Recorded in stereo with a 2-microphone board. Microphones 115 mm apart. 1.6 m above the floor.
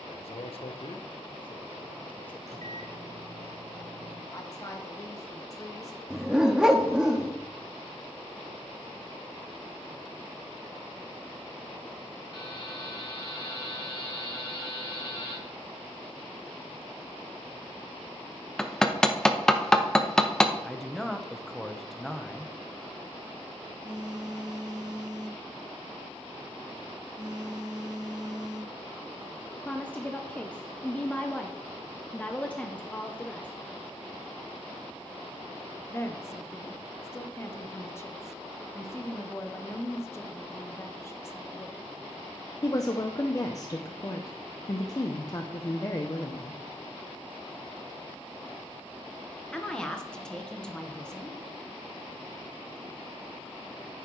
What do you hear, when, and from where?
0.1 s a man speaking: 60° left (ahead or behind), 0.9 m; by 2.4 s 45° left (ahead or behind), 2 m
2.5 s a microwave: 70° right (ahead or behind), 1.4 m
4.3 s a woman speaking: 30° left (ahead or behind), 1.7 m
6.1 s a dog barking: 5° right (ahead or behind), 1.0 m
12.3 s a buzzer: 45° left (ahead or behind), 3 m
18.6 s hammering: 5° left (ahead or behind), 0.8 m
20.6 s a man speaking: centre (ahead or behind), 1.0 m
23.8 s a phone buzzing: 35° right (ahead or behind), 0.9 m
29.6 s a woman speaking: 10° left (ahead or behind), 0.8 m
35.9 s a woman speaking: 20° left (ahead or behind), 0.9 m
42.6 s a woman speaking: 30° left (ahead or behind), 0.7 m
49.5 s a woman speaking: 5° left (ahead or behind), 1.4 m